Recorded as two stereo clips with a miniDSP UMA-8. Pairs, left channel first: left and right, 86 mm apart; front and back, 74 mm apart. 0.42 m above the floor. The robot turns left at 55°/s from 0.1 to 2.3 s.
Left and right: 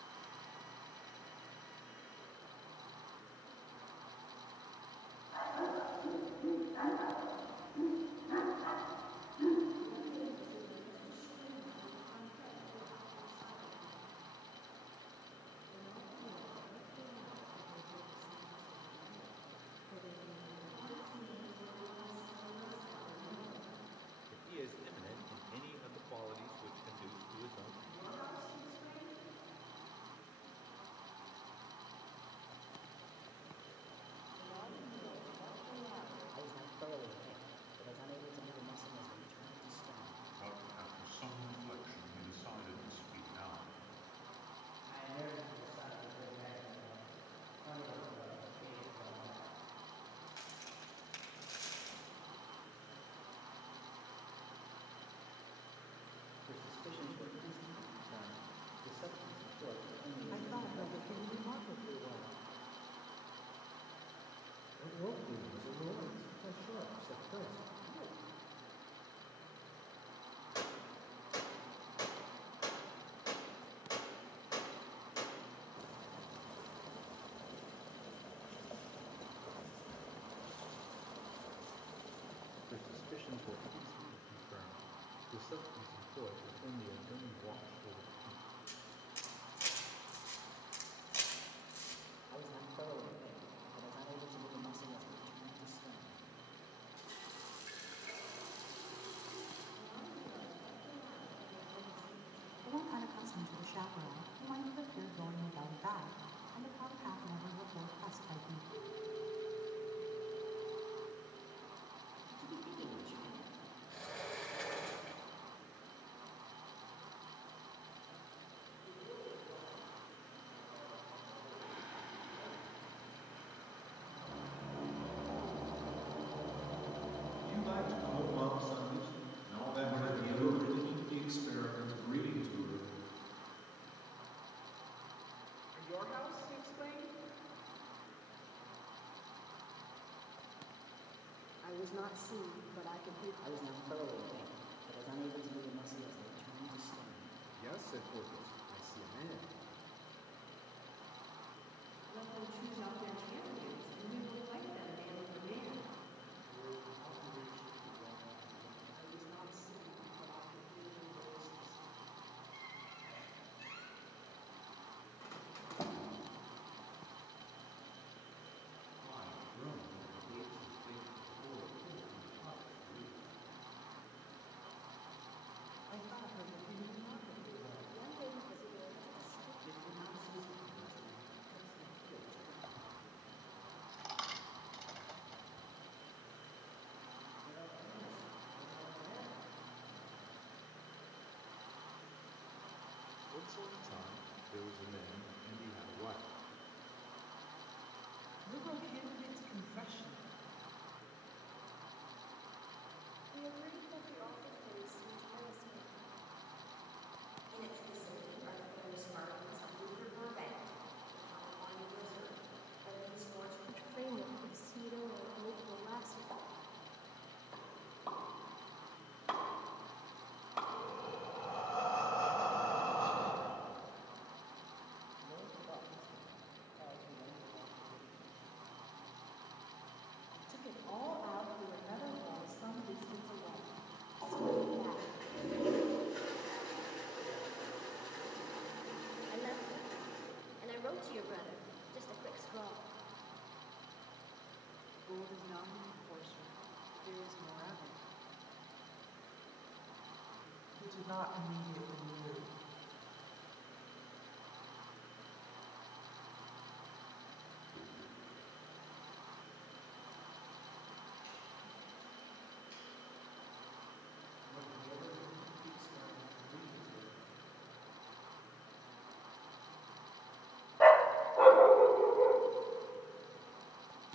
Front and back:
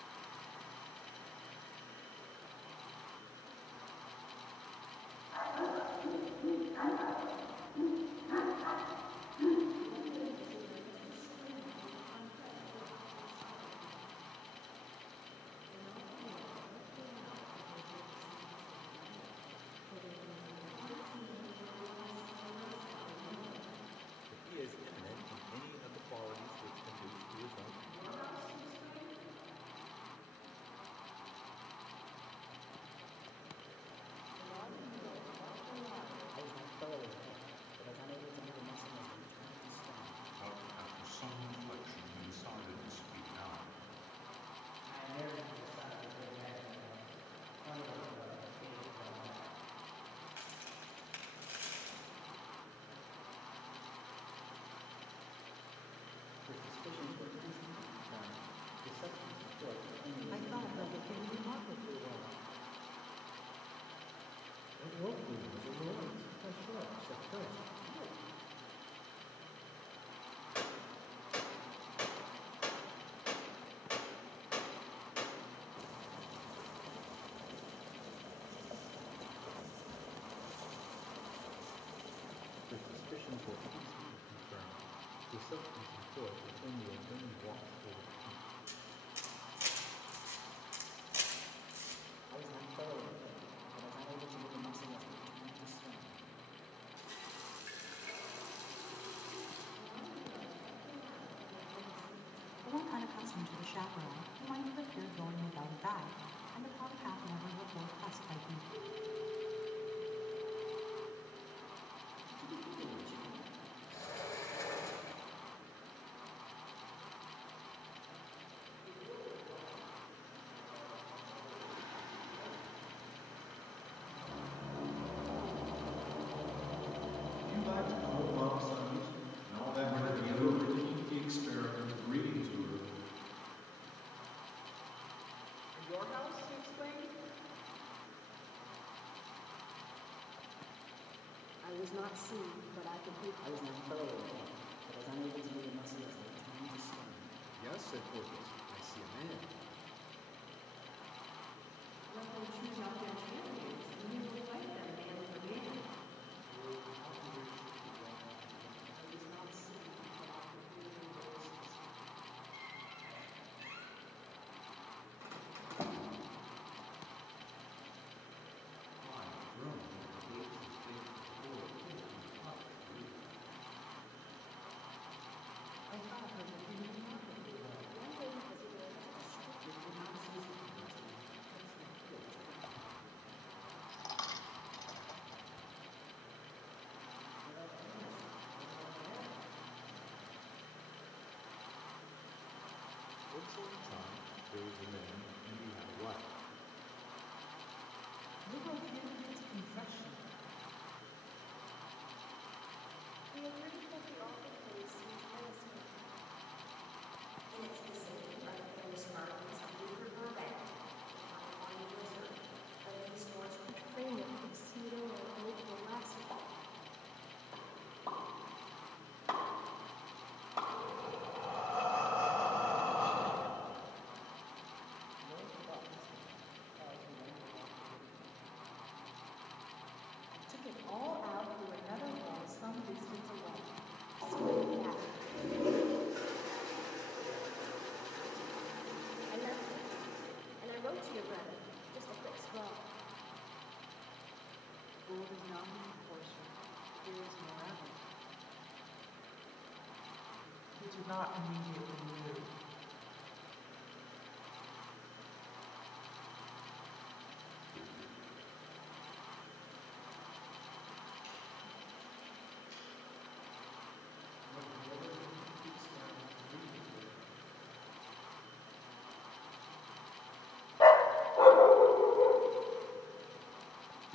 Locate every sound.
5.3 s a dog barking: 70° left, 2 m
9.8 s a woman speaking: 175° right, 5.5 m
15.7 s a woman speaking: 120° left, 4.5 m
20.7 s a woman speaking: 165° left, 4 m
24.3 s a man speaking: 25° left, 0.9 m
27.8 s a woman speaking: 145° left, 5 m
34.4 s a woman speaking: 60° left, 2 m
36.3 s a man speaking: 25° right, 0.8 m
40.4 s a man speaking: 160° right, 1.8 m
44.9 s a man speaking: 135° right, 5 m
50.3 s a crack: 125° left, 2 m
56.5 s a man speaking: 170° right, 1.3 m
60.3 s a woman speaking: 95° left, 1.0 m
64.8 s a man speaking: 110° left, 1.1 m
70.5 s a gunshot: 70° left, 1.0 m
75.8 s boiling: 165° left, 0.7 m
82.7 s a man speaking: 15° left, 0.8 m
88.7 s a camera shutter: 145° left, 1.6 m
92.3 s a man speaking: 140° left, 1.2 m
97.0 s a running tap: 140° right, 3 m
99.8 s a woman speaking: 165° right, 4 m
102.7 s a woman speaking: 80° right, 0.9 m
108.7 s a phone ringing: 110° left, 6 m
112.2 s a woman speaking: 175° right, 4 m
113.9 s a sliding door: 15° left, 1.8 m
118.8 s a man speaking: 170° left, 5.5 m
121.6 s singing: 165° right, 1.4 m
127.5 s a man speaking: 165° left, 5 m
129.8 s a man speaking: 120° left, 5.5 m
135.7 s a woman speaking: 60° left, 1.7 m
141.6 s a woman speaking: 130° left, 0.8 m
143.4 s a man speaking: 160° right, 1.1 m
147.6 s a man speaking: 100° left, 0.9 m
152.1 s a woman speaking: 115° left, 5 m
156.5 s a man speaking: 170° right, 4.5 m
158.9 s a woman speaking: 170° right, 1.9 m
162.5 s a squeak: 135° left, 1.4 m
169.0 s a man speaking: 140° right, 4.5 m
175.9 s a woman speaking: 100° left, 1.6 m
177.9 s a woman speaking: 115° left, 1.1 m
179.6 s a man speaking: 105° left, 4 m
182.6 s a dropped coin: 5° left, 0.9 m
187.4 s a man speaking: 140° right, 5.5 m
193.3 s a man speaking: 25° left, 0.8 m
198.4 s a woman speaking: 5° right, 1.1 m
203.3 s a woman speaking: 110° right, 1.2 m
207.5 s a woman speaking: 160° right, 4 m
213.7 s a woman speaking: 140° left, 1.1 m
216.3 s a pop: 170° right, 2 m
220.7 s breathing: 115° left, 3 m
225.2 s a man speaking: 165° left, 1.9 m
230.3 s a woman speaking: 90° left, 1.9 m
234.2 s a toilet flushing: 175° right, 3 m
239.3 s a woman speaking: 165° left, 1.2 m
245.1 s a woman speaking: 155° right, 0.8 m
250.8 s a woman speaking: 115° right, 1.3 m
257.7 s chewing: 155° right, 6 m
264.4 s a man speaking: 160° left, 4.5 m
270.8 s a dog barking: 20° left, 0.6 m